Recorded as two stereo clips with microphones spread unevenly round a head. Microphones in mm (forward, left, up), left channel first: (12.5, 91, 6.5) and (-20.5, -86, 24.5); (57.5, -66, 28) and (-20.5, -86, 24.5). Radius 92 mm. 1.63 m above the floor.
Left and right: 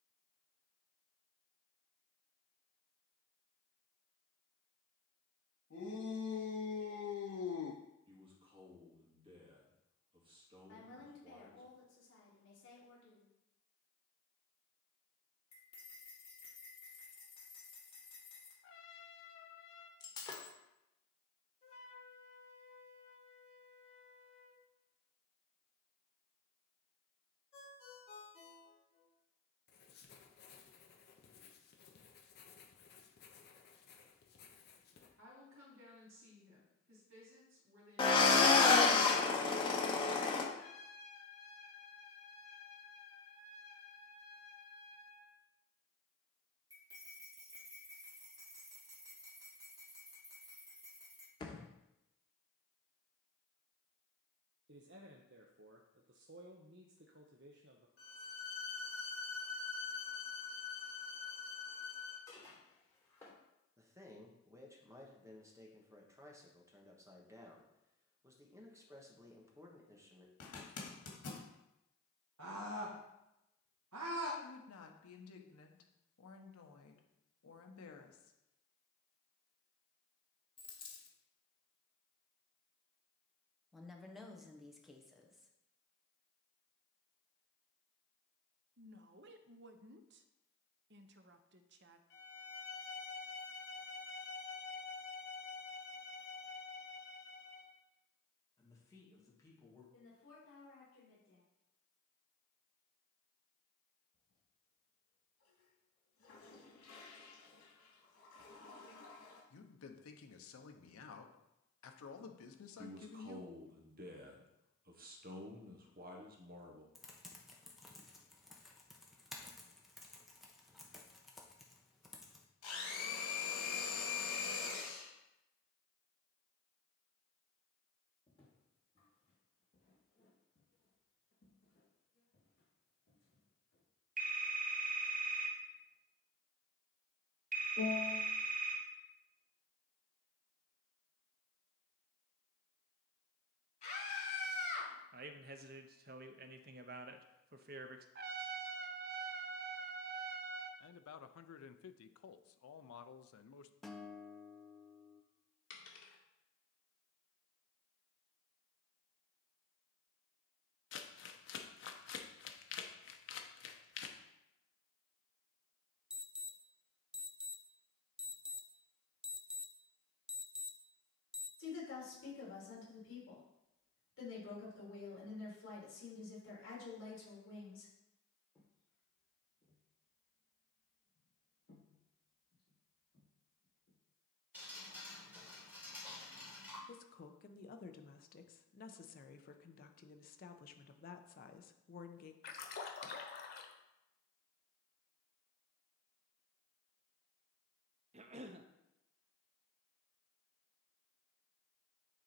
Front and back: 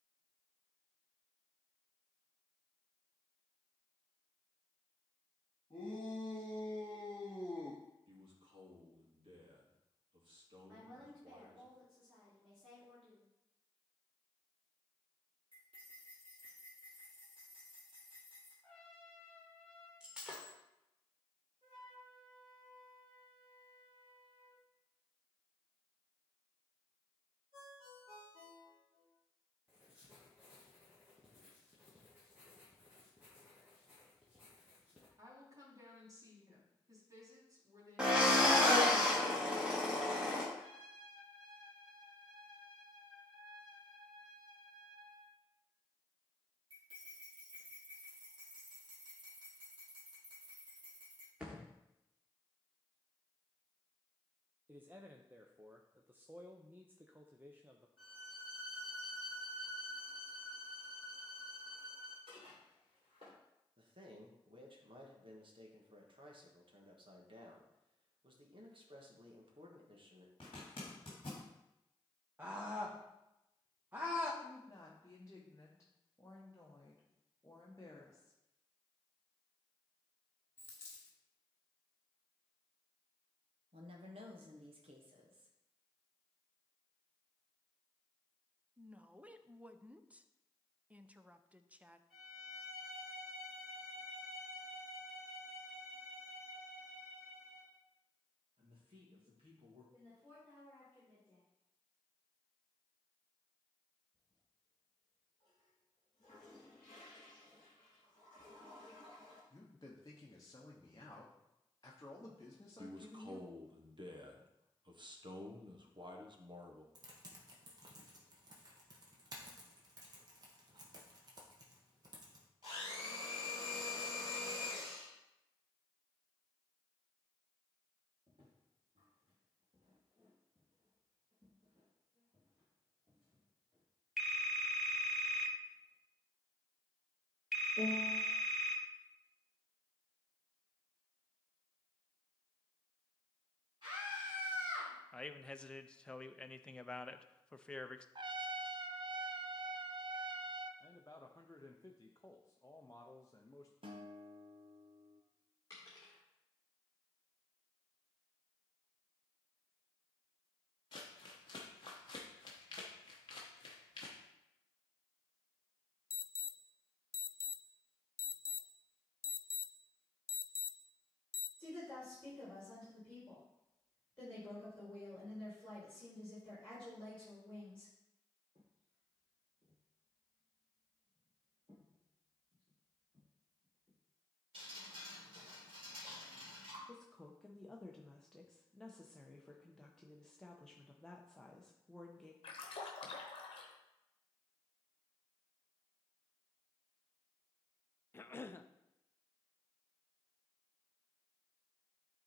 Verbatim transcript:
Ooh! He was cold and dead, of stone. I'm willing to bear all that society may say or do. I will come down and see him. His visits were the... It is evident, therefore, that the soil needs the cultivation of the... The thing, which might have been mistaken for a tricycle turned upside down, was the inexpressibly important instrument... Ah! Ah! You need not be indignant, or annoyed, or embarrassed. One never knows in these cases. No, it wouldn't, interrupted Chad. And the feet of the people were... In the fourth hour after midday. You've been thinking of selling me out? After all the business I've given you? He was cold and dead, of stone as white as marble. I even hesitated to tell you anything about it, for fear of ex- And about one hundred fifty Colts, all models and most... See that thou speak of us unto the people. Then they broke up the whale, and in their flight it seemed as if their agile legs were wings. This cook and the other domestics, necessary for conducting an establishment of that size, were engaged.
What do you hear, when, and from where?
5.7 s a shout: 70° left, 1.8 m; by 7.8 s 100° left, 0.5 m
8.1 s a man speaking: 160° right, 2 m
10.7 s a woman speaking: 105° left, 3.5 m
15.5 s cutlery clinking: 140° left, 1.8 m
18.6 s a trumpet: 95° left, 0.9 m
20.0 s breaking glass: 125° left, 1.3 m
21.6 s a flute: 140° left, 1.6 m
27.5 s a ringtone: 140° left, 3 m
29.7 s writing: 115° left, 1.1 m
35.2 s a woman speaking: 120° right, 3 m
38.0 s a drill: 120° left, 1.0 m
40.5 s a trumpet: 130° left, 1.3 m
46.7 s cutlery clinking: 165° right, 1.8 m
51.4 s a thud: 125° left, 1.2 m
54.7 s a man speaking: 100° right, 0.6 m
58.0 s a violin: 115° left, 3 m
62.3 s dishes clattering: 155° left, 3 m
63.8 s a man speaking: 170° right, 1.2 m
70.4 s a zipper: 70° left, 2.0 m
72.4 s a scream: 100° right, 1.3 m
74.4 s a woman speaking: 85° left, 1.2 m
80.6 s a dropped coin: 30° left, 1.3 m
83.7 s a woman speaking: 170° left, 1.0 m
88.8 s a woman speaking: 90° right, 0.6 m
92.1 s a violin: 105° left, 3 m
98.6 s a man speaking: 155° left, 2 m
99.9 s a woman speaking: 90° left, 2.5 m
104.1 s a toilet flushing: 80° left, 2.5 m
109.5 s a man speaking: 85° left, 1.0 m
112.8 s a man speaking: 145° right, 1.2 m
117.0 s typing on a keyboard: 175° left, 0.9 m
122.6 s a blender: 80° left, 4 m
128.3 s footsteps: 145° left, 3 m; by 133.8 s 110° left, 5 m
134.2 s a phone ringing: 75° right, 1.2 m
137.8 s a piano: 120° left, 4 m
143.8 s a scream: 130° left, 4 m
145.1 s a man speaking: 65° right, 0.6 m
148.2 s a trumpet: 140° right, 0.5 m
150.8 s a man speaking: 85° left, 0.6 m
153.8 s a guitar: 170° left, 0.6 m
155.7 s a dropped coin: 85° left, 1.9 m
160.9 s crumpling: 65° left, 0.8 m
166.1 s an alarm: 20° right, 0.5 m
171.6 s a woman speaking: 95° left, 3.5 m
178.6 s footsteps: 165° left, 3 m; by 184.0 s 105° left, 5 m
184.5 s dripping: straight behind, 2.5 m
186.9 s a woman speaking: 95° left, 0.6 m
192.4 s a splash: 40° left, 1.0 m
198.1 s a cough: 45° right, 0.6 m